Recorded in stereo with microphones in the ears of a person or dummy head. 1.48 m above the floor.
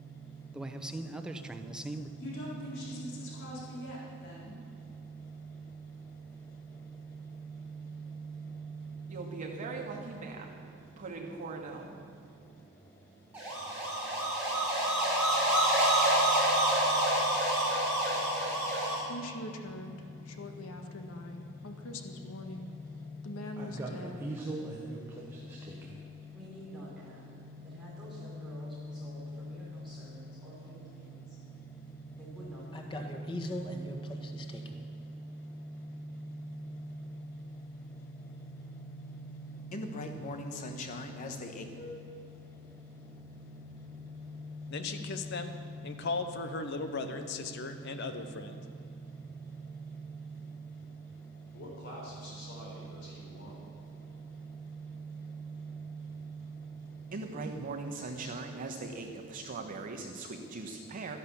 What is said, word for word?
though I have seen others trying the same. You don't think she's Missus Crosby yet, then? You'll be a very lucky man, put in Coronel. When she returned, shortly after nine, on Christmas morning, the man was dead. I've got the easel and your place is taken. We need not add that had those young girls been sold for mere house servants or playthings, they would not. I've got your easel and your place is taken. In the bright morning sunshine, as they ate. Then she kissed them and called for her little brother and sister and other friends. What class of society does he belong? In the bright morning sunshine, as they ate of the strawberries and sweet juicy pear,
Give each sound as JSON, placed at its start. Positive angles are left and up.
{"t": 0.5, "sound": "a man speaking", "side_deg": -5, "distance_m": 0.8}
{"t": 2.2, "sound": "a woman speaking", "side_deg": 70, "distance_m": 4.0}
{"t": 9.1, "sound": "a woman speaking", "side_deg": -40, "distance_m": 1.9}
{"t": 13.3, "sound": "a siren", "side_deg": -10, "distance_m": 6.5}
{"t": 19.1, "sound": "a woman speaking", "side_deg": 85, "distance_m": 1.7}
{"t": 23.6, "sound": "a man speaking", "side_deg": -15, "distance_m": 1.3}
{"t": 26.3, "sound": "a woman speaking", "side_deg": 0, "distance_m": 4.5}
{"t": 32.7, "sound": "a man speaking", "side_deg": 25, "distance_m": 1.6}
{"t": 39.7, "sound": "a man speaking", "side_deg": 45, "distance_m": 1.2}
{"t": 41.8, "sound": "a flute", "side_deg": 60, "distance_m": 3.0}
{"t": 44.7, "sound": "a man speaking", "side_deg": 55, "distance_m": 1.0}
{"t": 51.5, "sound": "a man speaking", "side_deg": 60, "distance_m": 4.5}
{"t": 57.1, "sound": "a man speaking", "side_deg": -40, "distance_m": 1.4}